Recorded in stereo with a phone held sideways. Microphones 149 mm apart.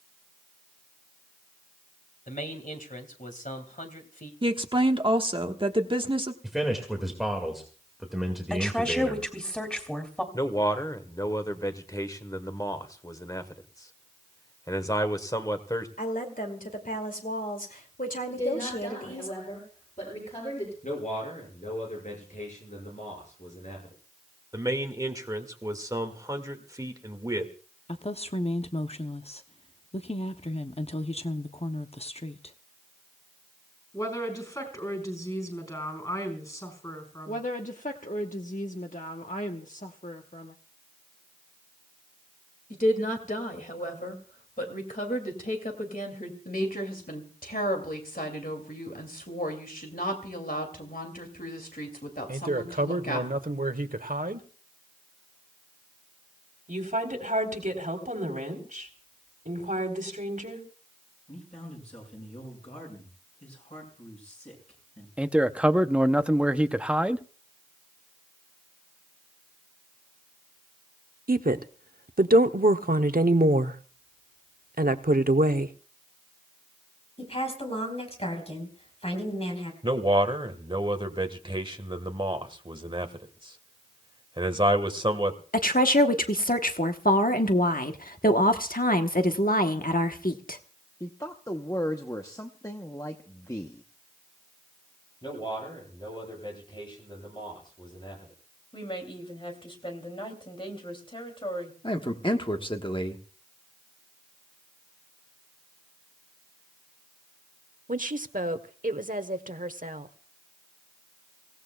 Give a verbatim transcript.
The main entrance was some hundred feet. He explained also that the business of He finished with his bottles, put them into the a incubator. treasure which we search for. Fo- no water and no other vegetation than the moss was in evidence. And as I was somewhat thirsty, I led them to the palace walls, which I negotiated die, easily. However, but recovered the... No water and no other vegetation than the moss was in evidence. The main entrance was some hundred feet in width. Athos remained motionless, looking after him until he turned the corner of the street. Whether a defect or a disease, madame, I am the sufferer from it. Whether a defect or a disease, madame, I am the sufferer from it. He did not die, however, but recovered to take up again her... The Major has been terribly excited over you and swore you should not be allowed to wander through the streets without Ain't someone there a cupboard or nothing where he could hide? You find it hard to get help on the ranch? Inquired the stranger. When he found himself in the old garden, his heart grew sick. And Ain't there a cupboard nor nothing where he could hide? Keep it, but don't work on it any more. And I put it away. He passed along next garden, finding the man had no water and no other vegetation than the moss was in evidence. And as I was somewhat... A treasure which we search for far and wide, though oft times it is lying at our feet. He thought the words were something like thee. No water and no other vegetation than the moss was in evidence. We might even have to spend the night in dangerous territory. I am from Antwerp, said the lady. When she spoke, it was as if to herself.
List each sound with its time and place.
2.3 s a man speaking: 65° left (ahead or behind), 1.9 m
4.4 s a woman speaking: 35° right (ahead or behind), 1.3 m
6.4 s a man speaking: centre (ahead or behind), 2 m
8.5 s a woman speaking: 5° left (ahead or behind), 2.5 m
10.3 s a man speaking: 25° left (ahead or behind), 1.3 m
16.0 s a woman speaking: 70° left (ahead or behind), 2.5 m
18.3 s a woman speaking: 45° left (ahead or behind), 8.5 m
20.8 s a man speaking: 60° left (ahead or behind), 6 m
24.5 s a man speaking: 25° right (ahead or behind), 1.9 m
27.9 s a woman speaking: 45° left (ahead or behind), 0.7 m
33.9 s a woman speaking: 25° left (ahead or behind), 4.5 m
37.3 s a woman speaking: 60° left (ahead or behind), 1.0 m
42.7 s a woman speaking: 70° left (ahead or behind), 2.5 m
46.5 s a woman speaking: 80° left, 2.5 m
52.3 s a man speaking: 70° right (ahead or behind), 1.1 m
56.7 s a woman speaking: 60° right (ahead or behind), 3.5 m
61.3 s a man speaking: 50° left (ahead or behind), 6 m
65.2 s a man speaking: 10° right (ahead or behind), 0.7 m
71.3 s a woman speaking: 80° right, 0.8 m
77.2 s a woman speaking: 45° left (ahead or behind), 4.5 m
79.8 s a man speaking: 35° right (ahead or behind), 1.5 m
85.5 s a woman speaking: 75° left (ahead or behind), 1.1 m
91.0 s a man speaking: 20° left (ahead or behind), 0.8 m
95.2 s a man speaking: 30° left (ahead or behind), 9 m
98.7 s a woman speaking: 35° left (ahead or behind), 3 m
101.8 s a man speaking: 35° left (ahead or behind), 1.3 m
107.9 s a woman speaking: 65° right (ahead or behind), 1.1 m